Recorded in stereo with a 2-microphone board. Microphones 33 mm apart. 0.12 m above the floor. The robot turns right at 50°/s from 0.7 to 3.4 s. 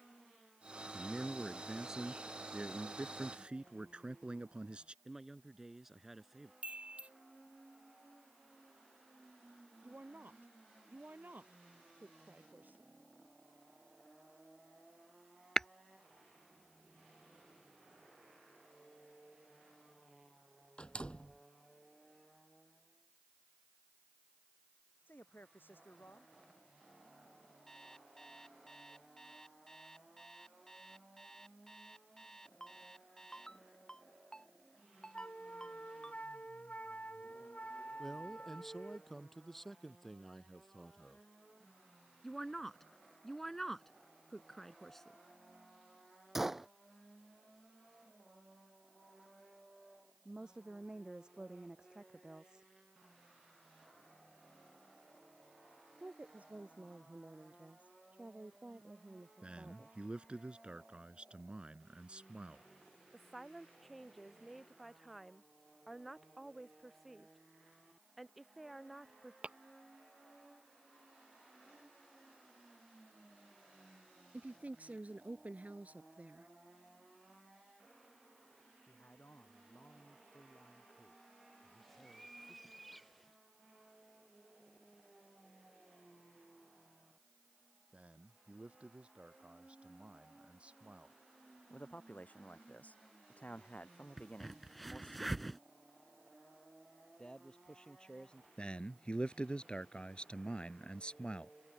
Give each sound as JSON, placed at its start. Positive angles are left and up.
{"t": 0.9, "sound": "a man speaking", "azimuth_deg": 160}
{"t": 5.0, "sound": "a man speaking", "side_deg": -10}
{"t": 6.6, "sound": "a chime", "side_deg": -40}
{"t": 9.8, "sound": "a woman speaking", "side_deg": -60}
{"t": 15.6, "sound": "tapping", "side_deg": 15}
{"t": 20.8, "sound": "a door slam", "side_deg": 30}
{"t": 25.1, "sound": "a man speaking", "side_deg": 80}
{"t": 27.7, "sound": "an alarm clock", "side_deg": 15}
{"t": 32.6, "sound": "a ringtone", "side_deg": 20}
{"t": 35.1, "sound": "a flute", "side_deg": 45}
{"t": 38.0, "sound": "a man speaking", "side_deg": 5}
{"t": 42.2, "sound": "a woman speaking", "side_deg": 10}
{"t": 46.4, "sound": "a gunshot", "side_deg": -10}
{"t": 50.2, "sound": "a woman speaking", "side_deg": -20}
{"t": 56.0, "sound": "a woman speaking", "side_deg": -45}
{"t": 59.4, "sound": "a man speaking", "side_deg": -35}
{"t": 63.1, "sound": "a woman speaking", "side_deg": 0}
{"t": 69.4, "sound": "tapping", "side_deg": -30}
{"t": 74.3, "sound": "a woman speaking", "side_deg": -45}
{"t": 78.9, "sound": "a man speaking", "side_deg": 70}
{"t": 81.8, "sound": "a bird", "side_deg": 0}
{"t": 87.9, "sound": "a man speaking", "side_deg": -35}
{"t": 91.7, "sound": "a man speaking", "side_deg": 45}
{"t": 94.2, "sound": "a crack", "side_deg": 5}
{"t": 97.2, "sound": "a man speaking", "side_deg": 25}
{"t": 98.6, "sound": "a man speaking", "side_deg": 30}